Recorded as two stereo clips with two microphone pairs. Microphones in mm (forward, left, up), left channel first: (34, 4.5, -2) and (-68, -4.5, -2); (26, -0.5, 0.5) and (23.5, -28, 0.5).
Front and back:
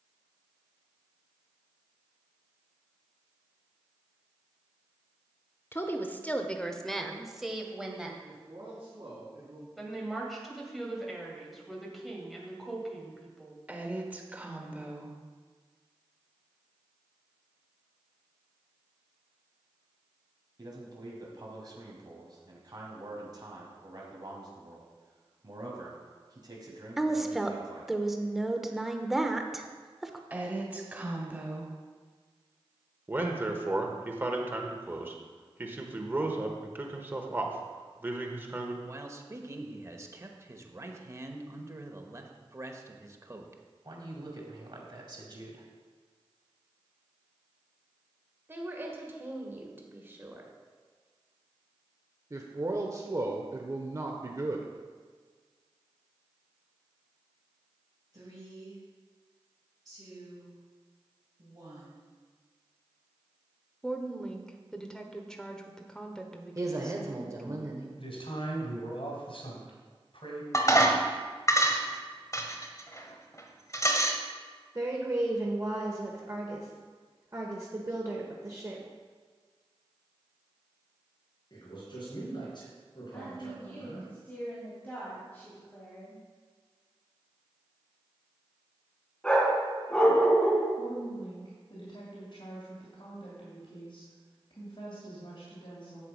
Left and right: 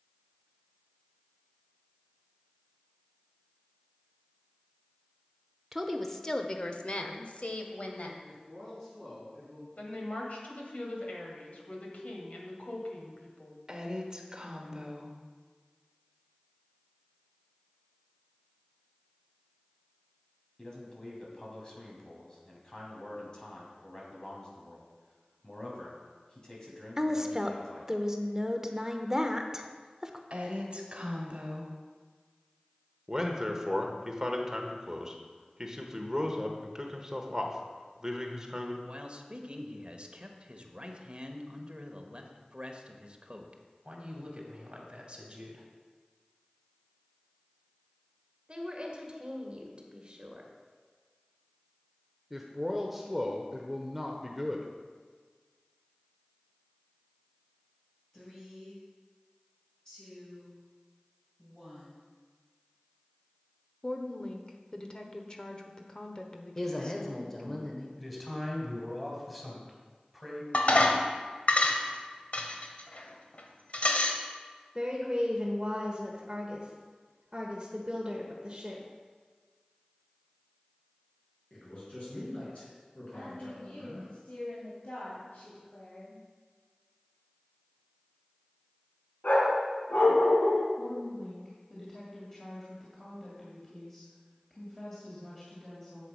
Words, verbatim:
Toby was still a vigorous man, save when that The quarrel slow, it will Then they marched to the field of Ares, where the king and the Colchian people. Edit combo. He doesn't believe that public swimming pools and a kind word in time will right the wrongs of the world. Moreover, he takes a drink with Alice every felt gangplank. there was no denying that. Of course. Edit combo. When, therefore, he thought it time to close, he simply rose up and took himself off, leaving his congregation. While speaking, he has kept his right hand under the left breast of his coat. Why do you look at me like that? Said Jude. They were entertaining you, to be sure. If broiled slow, it will not be good. Three, two, one. Gordon Link, the detective charged with the conduct of the case. He is a heads, old gentleman, isn't he? It is time we were off the summit. Pray. Very grave and wise looks Argus. Argus, the builder of the ship. It was just midnight, replied the gentleman. You to steer in the dark, she declared. Gordon Link, the detective charged with the conduct of the case, confessed as much to Denzel.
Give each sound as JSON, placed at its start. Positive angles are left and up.
{"t": 5.7, "sound": "a woman speaking", "azimuth_deg": -20, "distance_m": 0.8}
{"t": 8.2, "sound": "a man speaking", "azimuth_deg": 155, "distance_m": 4.0}
{"t": 9.8, "sound": "a woman speaking", "azimuth_deg": 95, "distance_m": 2.0}
{"t": 13.7, "sound": "a woman speaking", "azimuth_deg": -120, "distance_m": 1.4}
{"t": 20.6, "sound": "a man speaking", "azimuth_deg": 140, "distance_m": 2.0}
{"t": 27.0, "sound": "a woman speaking", "azimuth_deg": -95, "distance_m": 0.8}
{"t": 30.3, "sound": "a woman speaking", "azimuth_deg": -110, "distance_m": 1.9}
{"t": 33.1, "sound": "a man speaking", "azimuth_deg": -135, "distance_m": 1.2}
{"t": 38.8, "sound": "a man speaking", "azimuth_deg": -130, "distance_m": 1.1}
{"t": 43.9, "sound": "a man speaking", "azimuth_deg": -145, "distance_m": 2.5}
{"t": 48.5, "sound": "a woman speaking", "azimuth_deg": -120, "distance_m": 1.7}
{"t": 52.3, "sound": "a man speaking", "azimuth_deg": -170, "distance_m": 0.9}
{"t": 58.1, "sound": "a woman speaking", "azimuth_deg": 140, "distance_m": 2.5}
{"t": 63.8, "sound": "a woman speaking", "azimuth_deg": 80, "distance_m": 1.1}
{"t": 66.5, "sound": "a man speaking", "azimuth_deg": 155, "distance_m": 1.6}
{"t": 68.0, "sound": "a man speaking", "azimuth_deg": 0, "distance_m": 3.0}
{"t": 70.5, "sound": "dishes clattering", "azimuth_deg": 60, "distance_m": 1.1}
{"t": 74.8, "sound": "a woman speaking", "azimuth_deg": -140, "distance_m": 1.3}
{"t": 81.5, "sound": "a man speaking", "azimuth_deg": 45, "distance_m": 4.0}
{"t": 83.1, "sound": "a woman speaking", "azimuth_deg": 75, "distance_m": 2.5}
{"t": 89.2, "sound": "a dog barking", "azimuth_deg": 85, "distance_m": 1.7}
{"t": 90.8, "sound": "a woman speaking", "azimuth_deg": 10, "distance_m": 2.5}